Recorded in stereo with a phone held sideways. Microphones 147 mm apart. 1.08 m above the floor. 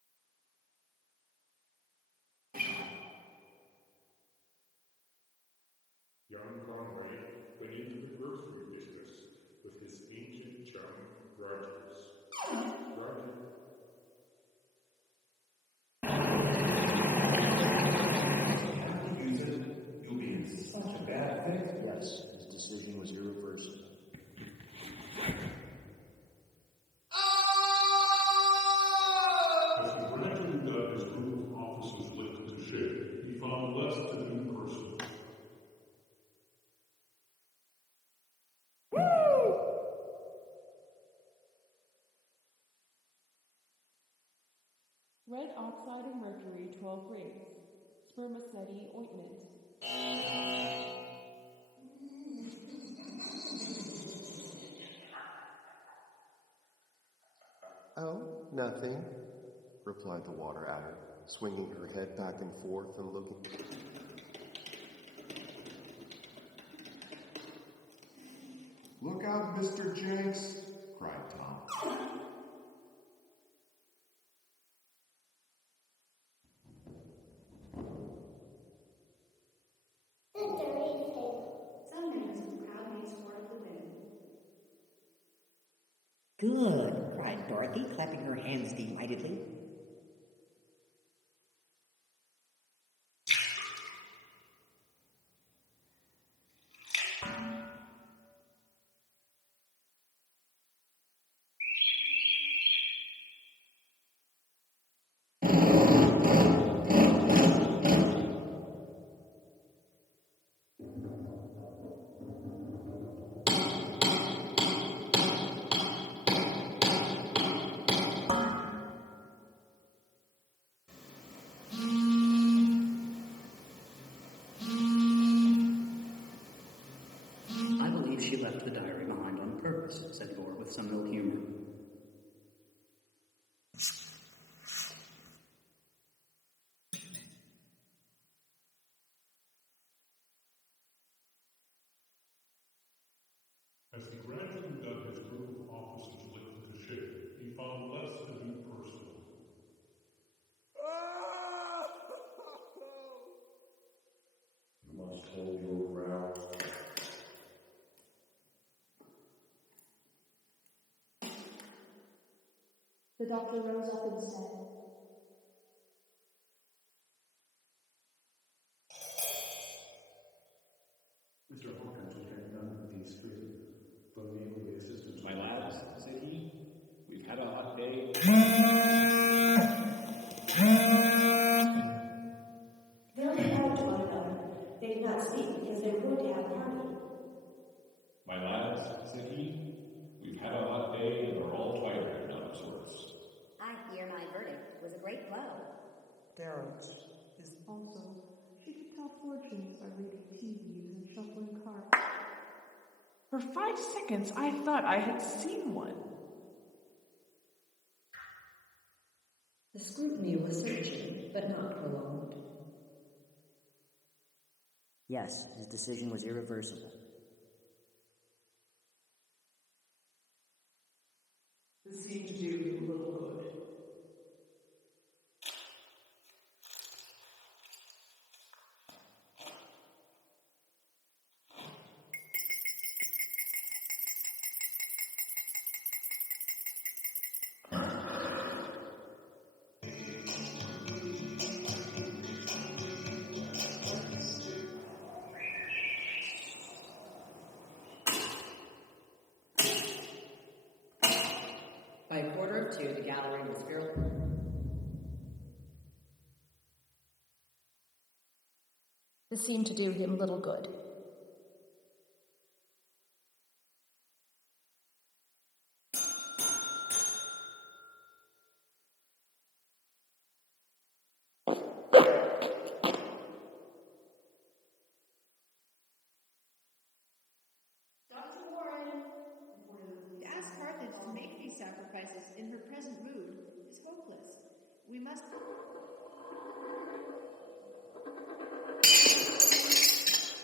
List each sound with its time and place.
2.5 s a guitar: 75° right (ahead or behind), 2.0 m
6.3 s a man speaking: 35° left (ahead or behind), 3.5 m
12.3 s a cupboard door: 35° right (ahead or behind), 2 m
16.0 s boiling: 10° right (ahead or behind), 1.9 m
18.7 s a man speaking: 75° right (ahead or behind), 4 m
21.8 s a man speaking: 30° right (ahead or behind), 1.1 m
24.1 s a crack: 40° right (ahead or behind), 0.8 m
27.1 s a scream: 30° right (ahead or behind), 3.5 m
29.8 s a man speaking: 30° left (ahead or behind), 5 m
35.0 s a drawer: 10° left (ahead or behind), 1.0 m
38.9 s a shout: 10° right (ahead or behind), 0.6 m
45.3 s a woman speaking: 40° right (ahead or behind), 0.7 m
49.8 s a buzzer: 60° right (ahead or behind), 4 m
51.8 s laughter: 70° right (ahead or behind), 5 m
58.0 s a man speaking: 30° right (ahead or behind), 0.7 m
63.4 s typing on a keyboard: 50° right (ahead or behind), 1.4 m
69.0 s a man speaking: 60° left (ahead or behind), 1.1 m
71.7 s a cupboard door: 25° right (ahead or behind), 3 m
76.4 s breathing: 5° left (ahead or behind), 2.5 m
80.3 s a child speaking: 5° left (ahead or behind), 3.5 m
81.9 s a woman speaking: 20° left (ahead or behind), 4 m
86.4 s a man speaking: 50° right (ahead or behind), 1.1 m
93.3 s a splash: 40° left (ahead or behind), 2.5 m
97.2 s dishes clattering: 15° left (ahead or behind), 2.5 m
101.6 s a bird: 25° left (ahead or behind), 3.5 m
105.4 s a drill: 75° right (ahead or behind), 1.1 m
110.8 s tapping: 60° right (ahead or behind), 3.5 m
113.5 s hammering: 40° right (ahead or behind), 3.5 m
118.3 s dishes clattering: 40° right (ahead or behind), 1.2 m
120.9 s a phone buzzing: 5° right (ahead or behind), 3 m
127.8 s a man speaking: 80° right, 1.2 m
133.7 s a whoosh: 20° left (ahead or behind), 0.7 m
136.9 s a clunk: 5° right (ahead or behind), 1.0 m
143.9 s a man speaking: 25° left (ahead or behind), 4 m
150.8 s crying: 20° right (ahead or behind), 0.7 m
154.8 s a man speaking: 15° left (ahead or behind), 4.5 m
156.3 s crushing: 80° right, 1.8 m
161.2 s a snare drum: 60° right (ahead or behind), 1.5 m
163.2 s a woman speaking: 65° right (ahead or behind), 1.5 m
168.9 s tapping: 55° right (ahead or behind), 5 m
171.5 s a man speaking: 65° right (ahead or behind), 4 m
175.2 s a man speaking: 65° right (ahead or behind), 1.7 m
178.1 s a phone buzzing: 50° left (ahead or behind), 0.6 m
181.8 s laughter: 5° right (ahead or behind), 1.7 m
183.1 s a woman speaking: 45° right (ahead or behind), 5 m
188.2 s a man speaking: 55° right (ahead or behind), 2.5 m
193.6 s a woman speaking: 60° right (ahead or behind), 1.6 m
196.3 s a woman speaking: 15° right (ahead or behind), 1.4 m
197.7 s a woman speaking: 10° right (ahead or behind), 1.4 m
201.9 s a clap: 15° right (ahead or behind), 0.7 m
203.3 s a woman speaking: 5° left (ahead or behind), 1.3 m
208.1 s a whoosh: 30° right (ahead or behind), 4.5 m
209.7 s a woman speaking: 85° right, 2.5 m
215.1 s a man speaking: 20° left (ahead or behind), 0.5 m
221.8 s a woman speaking: 15° right (ahead or behind), 4 m
225.4 s a zipper: 45° left (ahead or behind), 1.6 m
232.1 s cutlery clinking: 60° right (ahead or behind), 0.7 m
237.6 s breathing: 10° right (ahead or behind), 3 m
239.8 s a guitar: 45° left (ahead or behind), 1.6 m
244.7 s a bird: 50° right (ahead or behind), 4.5 m
248.1 s a pop: 20° right (ahead or behind), 1.8 m
252.1 s a woman speaking: 80° right, 1.6 m
253.9 s a thud: 35° right (ahead or behind), 1.8 m
259.3 s a woman speaking: 30° left (ahead or behind), 0.7 m
265.9 s a buzzer: 15° right (ahead or behind), 5.5 m
271.5 s a zipper: 40° right (ahead or behind), 0.6 m
278.1 s a woman speaking: 65° right (ahead or behind), 5.5 m
280.2 s a woman speaking: 60° right (ahead or behind), 1.2 m
285.3 s a dropped coin: 35° left (ahead or behind), 0.9 m
288.8 s breaking glass: 75° right (ahead or behind), 1.0 m